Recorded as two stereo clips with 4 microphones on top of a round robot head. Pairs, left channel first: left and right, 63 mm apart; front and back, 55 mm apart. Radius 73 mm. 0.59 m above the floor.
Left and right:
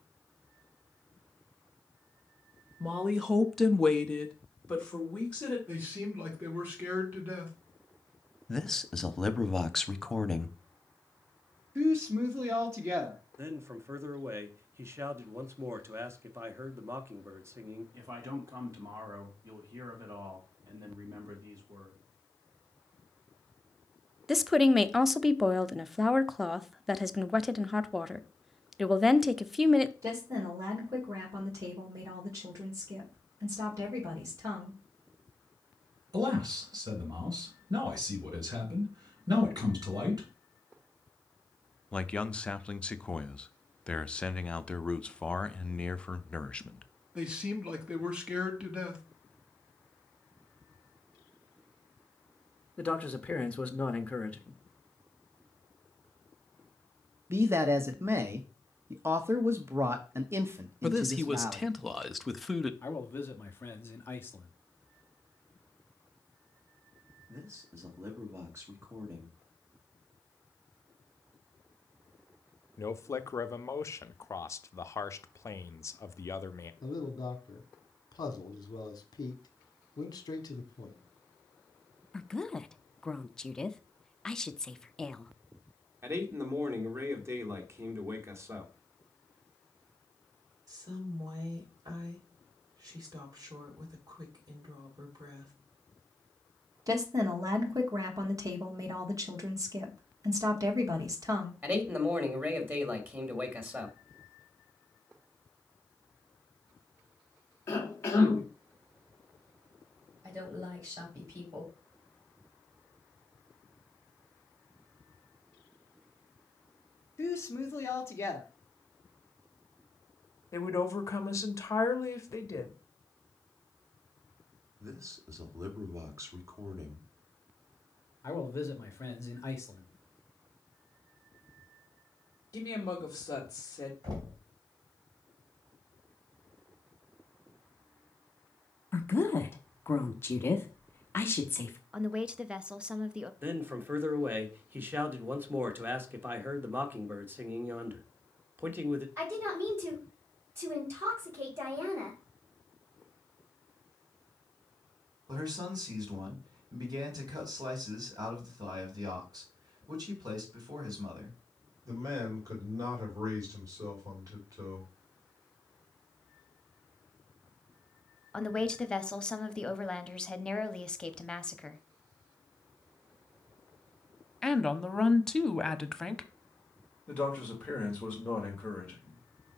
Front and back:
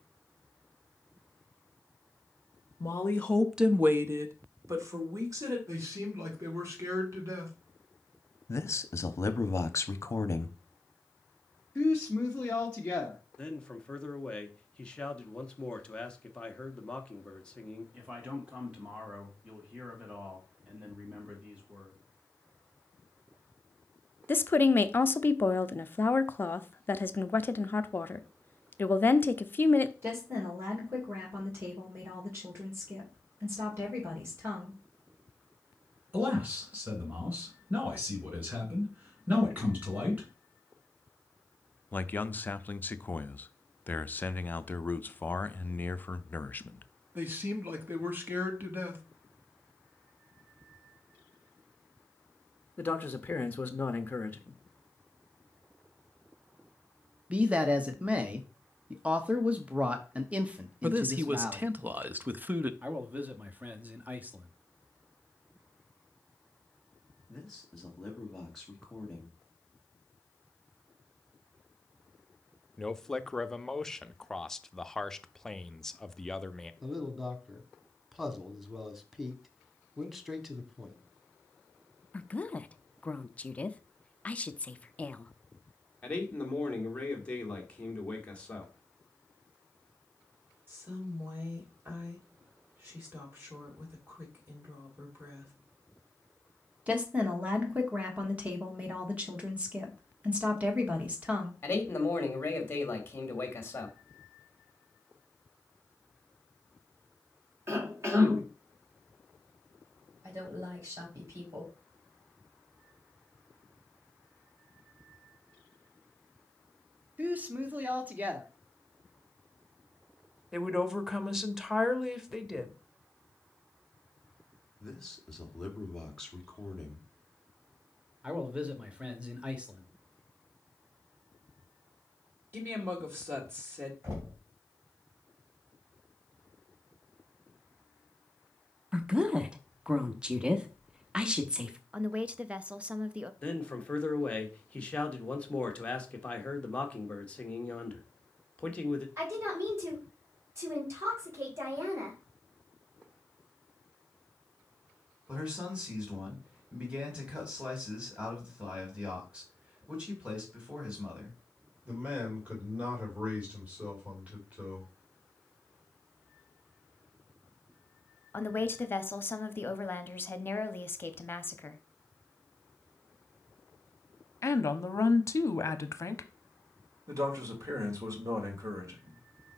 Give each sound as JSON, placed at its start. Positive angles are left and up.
{"t": 2.8, "sound": "a woman speaking", "azimuth_deg": -20, "distance_m": 1.0}
{"t": 5.7, "sound": "a man speaking", "azimuth_deg": -150, "distance_m": 2.5}
{"t": 8.5, "sound": "a man speaking", "azimuth_deg": 5, "distance_m": 0.9}
{"t": 11.8, "sound": "a woman speaking", "azimuth_deg": -60, "distance_m": 1.2}
{"t": 13.4, "sound": "a man speaking", "azimuth_deg": -65, "distance_m": 1.0}
{"t": 17.9, "sound": "a man speaking", "azimuth_deg": -115, "distance_m": 1.2}
{"t": 24.3, "sound": "a woman speaking", "azimuth_deg": -5, "distance_m": 0.7}
{"t": 30.0, "sound": "a woman speaking", "azimuth_deg": -135, "distance_m": 2.0}
{"t": 36.1, "sound": "a man speaking", "azimuth_deg": -115, "distance_m": 3.0}
{"t": 41.9, "sound": "a man speaking", "azimuth_deg": 25, "distance_m": 0.6}
{"t": 47.1, "sound": "a man speaking", "azimuth_deg": -155, "distance_m": 1.5}
{"t": 52.8, "sound": "a man speaking", "azimuth_deg": 30, "distance_m": 0.8}
{"t": 57.3, "sound": "a man speaking", "azimuth_deg": -120, "distance_m": 0.8}
{"t": 60.8, "sound": "a man speaking", "azimuth_deg": 180, "distance_m": 0.7}
{"t": 62.8, "sound": "a man speaking", "azimuth_deg": 135, "distance_m": 1.0}
{"t": 67.3, "sound": "a man speaking", "azimuth_deg": -80, "distance_m": 1.4}
{"t": 72.8, "sound": "a man speaking", "azimuth_deg": 80, "distance_m": 0.7}
{"t": 76.8, "sound": "a man speaking", "azimuth_deg": 100, "distance_m": 1.4}
{"t": 82.1, "sound": "a woman speaking", "azimuth_deg": 20, "distance_m": 0.6}
{"t": 86.0, "sound": "a man speaking", "azimuth_deg": -60, "distance_m": 1.6}
{"t": 90.7, "sound": "a woman speaking", "azimuth_deg": -120, "distance_m": 2.5}
{"t": 96.9, "sound": "a woman speaking", "azimuth_deg": -115, "distance_m": 1.4}
{"t": 101.6, "sound": "a man speaking", "azimuth_deg": -40, "distance_m": 1.7}
{"t": 107.7, "sound": "a cough", "azimuth_deg": 145, "distance_m": 2.0}
{"t": 110.2, "sound": "a woman speaking", "azimuth_deg": -140, "distance_m": 4.0}
{"t": 117.2, "sound": "a woman speaking", "azimuth_deg": 130, "distance_m": 1.4}
{"t": 120.5, "sound": "a woman speaking", "azimuth_deg": 105, "distance_m": 1.3}
{"t": 124.8, "sound": "a man speaking", "azimuth_deg": -75, "distance_m": 1.7}
{"t": 128.2, "sound": "a man speaking", "azimuth_deg": 120, "distance_m": 1.5}
{"t": 132.5, "sound": "a woman speaking", "azimuth_deg": 135, "distance_m": 1.8}
{"t": 134.0, "sound": "knocking", "azimuth_deg": -125, "distance_m": 3.0}
{"t": 138.9, "sound": "a woman speaking", "azimuth_deg": 120, "distance_m": 0.9}
{"t": 141.9, "sound": "a woman speaking", "azimuth_deg": -145, "distance_m": 0.7}
{"t": 143.4, "sound": "a man speaking", "azimuth_deg": -55, "distance_m": 1.3}
{"t": 149.2, "sound": "a woman speaking", "azimuth_deg": -140, "distance_m": 3.0}
{"t": 155.3, "sound": "a man speaking", "azimuth_deg": -105, "distance_m": 2.5}
{"t": 161.8, "sound": "a man speaking", "azimuth_deg": -115, "distance_m": 2.5}
{"t": 168.3, "sound": "a woman speaking", "azimuth_deg": 20, "distance_m": 1.0}
{"t": 174.4, "sound": "a woman speaking", "azimuth_deg": 10, "distance_m": 0.9}
{"t": 177.1, "sound": "a man speaking", "azimuth_deg": 160, "distance_m": 2.0}